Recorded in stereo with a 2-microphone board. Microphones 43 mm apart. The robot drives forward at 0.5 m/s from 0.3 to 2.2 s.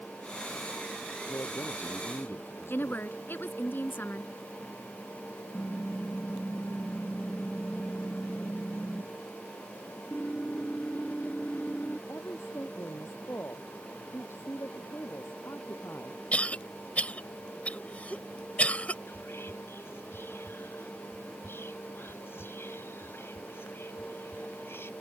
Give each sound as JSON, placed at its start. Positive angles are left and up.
{"t": 1.3, "sound": "a man speaking", "side_deg": 75}
{"t": 2.7, "sound": "a woman speaking", "side_deg": 50}
{"t": 5.5, "sound": "typing on a keyboard", "side_deg": 30}
{"t": 12.1, "sound": "a woman speaking", "side_deg": 70}
{"t": 16.3, "sound": "a cough", "side_deg": 35}
{"t": 19.1, "sound": "whispering", "side_deg": 70}